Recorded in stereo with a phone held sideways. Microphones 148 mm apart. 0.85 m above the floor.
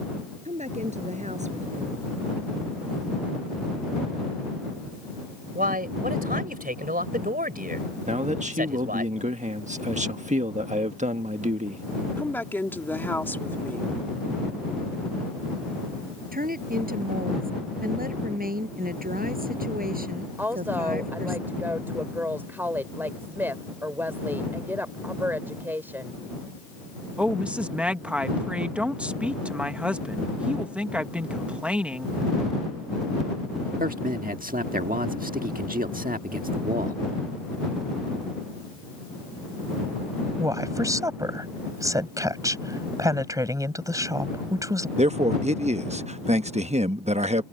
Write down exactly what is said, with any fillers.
Come back into the house with me. Why, what a time you've taken to lock the door, dear. Now that she will be in good hands, I shall feel that I have done my duty. Come back into the house with me. Turn it into molds and let it remain in a dry situation. Also, I'd like to go to a girls' college like Smith or Wesley and get a proper education. Oh, Missus Magpie, pray don't speak to my husband. He will think I've been complaining. First men had slapped their wads of sticky congealed sap against the wall. Why, for supper, said Ketch, penetrating into the shop, which was... Therefore it is, thanks to him, that I have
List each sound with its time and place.
0.5 s a woman speaking: 50° right (ahead or behind)
5.5 s a man speaking: 80° right
8.1 s a man speaking: 55° right (ahead or behind)
12.2 s a woman speaking: 15° left (ahead or behind)
16.3 s a woman speaking: 80° right
20.4 s a woman speaking: 15° right (ahead or behind)
27.2 s a woman speaking: 10° right (ahead or behind)
33.8 s a man speaking: 70° right (ahead or behind)
40.4 s a woman speaking: 20° right (ahead or behind)
45.0 s a man speaking: 50° right (ahead or behind)